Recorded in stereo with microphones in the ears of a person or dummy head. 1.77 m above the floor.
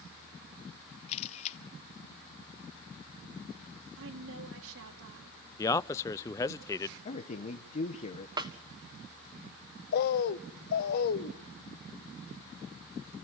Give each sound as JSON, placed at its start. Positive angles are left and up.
{"t": 1.1, "sound": "a camera shutter", "side_deg": 35, "distance_m": 0.9}
{"t": 4.0, "sound": "a woman speaking", "side_deg": -80, "distance_m": 4.0}
{"t": 5.6, "sound": "a man speaking", "side_deg": 15, "distance_m": 0.6}
{"t": 7.0, "sound": "a man speaking", "side_deg": 40, "distance_m": 1.1}
{"t": 8.4, "sound": "a snare drum", "side_deg": -20, "distance_m": 1.5}
{"t": 9.9, "sound": "a bird", "side_deg": 55, "distance_m": 0.8}